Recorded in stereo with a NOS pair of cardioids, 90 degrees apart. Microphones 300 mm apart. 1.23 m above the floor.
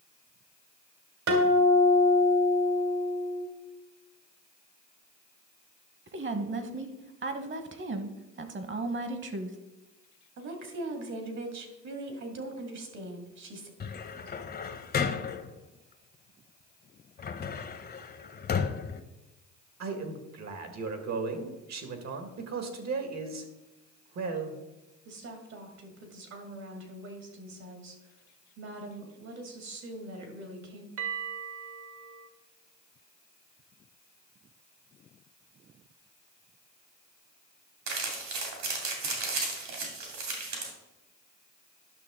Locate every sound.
1.3 s a guitar: 70° right, 2.5 m
6.1 s a woman speaking: 40° right, 1.3 m
10.4 s a woman speaking: 65° right, 2 m
13.8 s a cupboard door: 35° left, 0.8 m
19.8 s a man speaking: 65° right, 1.7 m
25.1 s a woman speaking: 70° right, 2.5 m
31.0 s a bell: 55° right, 1.2 m
37.9 s crumpling: 70° right, 3 m